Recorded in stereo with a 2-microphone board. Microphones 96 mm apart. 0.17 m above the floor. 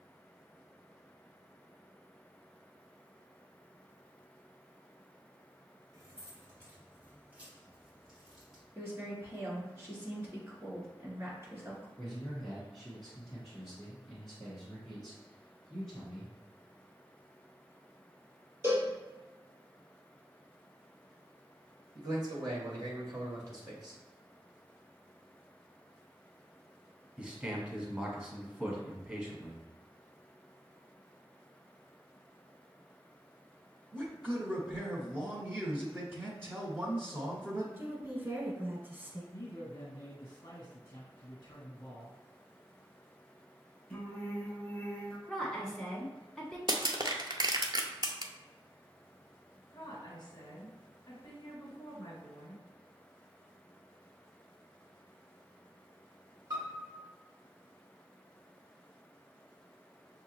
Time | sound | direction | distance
5.9 | keys jangling | 40° right (ahead or behind) | 1.9 m
8.8 | a woman speaking | 30° right (ahead or behind) | 2 m
12.0 | a man speaking | 5° left (ahead or behind) | 1.5 m
18.6 | a cowbell | 30° right (ahead or behind) | 1.7 m
21.9 | a man speaking | 45° right (ahead or behind) | 1.8 m
27.2 | a man speaking | 10° right (ahead or behind) | 1.2 m
33.9 | a man speaking | 20° right (ahead or behind) | 1.0 m
37.8 | a woman speaking | 25° right (ahead or behind) | 1.5 m
39.3 | a man speaking | 45° left (ahead or behind) | 2.0 m
43.9 | singing | 15° left (ahead or behind) | 1.0 m
45.3 | a woman speaking | 5° left (ahead or behind) | 1.4 m
46.7 | crushing | 50° right (ahead or behind) | 0.6 m
49.7 | a woman speaking | 40° left (ahead or behind) | 1.9 m
56.5 | a piano | 40° right (ahead or behind) | 1.5 m